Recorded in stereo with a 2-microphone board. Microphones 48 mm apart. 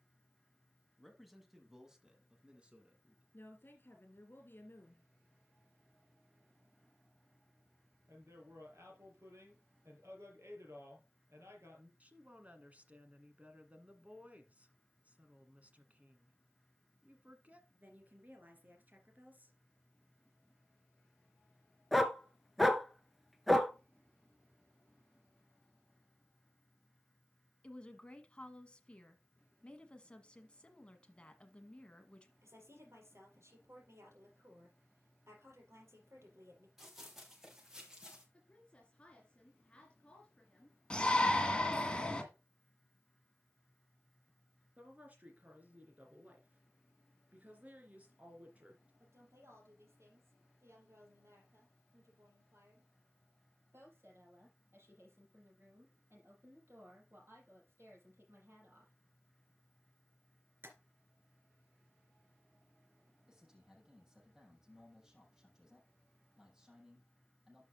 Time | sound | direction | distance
1.0 | a man speaking | centre (ahead or behind) | 1.5 m
3.3 | a woman speaking | 45° left (ahead or behind) | 2.5 m
8.1 | a man speaking | 70° right (ahead or behind) | 4.5 m
12.0 | a woman speaking | 30° right (ahead or behind) | 1.5 m
17.7 | a woman speaking | 35° right (ahead or behind) | 2.5 m
21.9 | a dog barking | centre (ahead or behind) | 0.9 m
27.6 | a woman speaking | 20° left (ahead or behind) | 1.3 m
32.4 | a woman speaking | 75° right (ahead or behind) | 4.5 m
36.8 | running footsteps | 5° right (ahead or behind) | 6 m
38.3 | a woman speaking | 20° left (ahead or behind) | 2.5 m
40.9 | a shout | 20° left (ahead or behind) | 1.8 m
44.8 | a woman speaking | 35° right (ahead or behind) | 2.5 m
49.0 | a woman speaking | 70° right (ahead or behind) | 4.5 m
53.7 | a woman speaking | 55° right (ahead or behind) | 6 m
60.6 | tapping | 55° right (ahead or behind) | 2.5 m
63.3 | a man speaking | 10° right (ahead or behind) | 6.5 m